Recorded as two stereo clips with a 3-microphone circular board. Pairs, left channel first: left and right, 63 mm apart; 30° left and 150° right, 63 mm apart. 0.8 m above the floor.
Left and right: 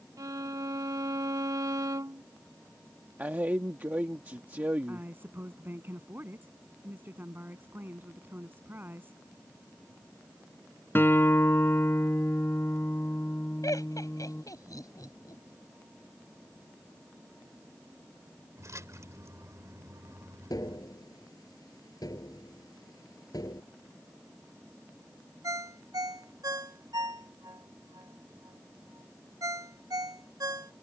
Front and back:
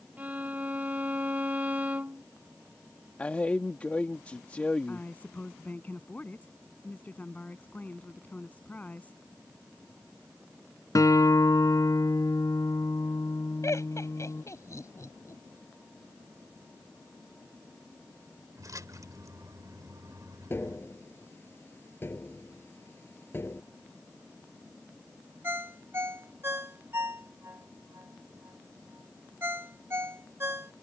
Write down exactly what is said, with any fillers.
I'm going to tell you. I suppose the bank can afford it, Mister Dunbar exclaimed with a tone of surprise.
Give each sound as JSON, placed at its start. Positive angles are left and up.
{"t": 0.2, "sound": "a violin", "azimuth_deg": -90}
{"t": 3.2, "sound": "a man speaking", "azimuth_deg": -35}
{"t": 4.9, "sound": "a woman speaking", "azimuth_deg": -35}
{"t": 10.9, "sound": "a guitar", "azimuth_deg": 40}
{"t": 13.6, "sound": "laughter", "azimuth_deg": 65}
{"t": 18.6, "sound": "a splash", "azimuth_deg": -125}
{"t": 20.5, "sound": "tapping", "azimuth_deg": 85}
{"t": 25.4, "sound": "a ringtone", "azimuth_deg": -100}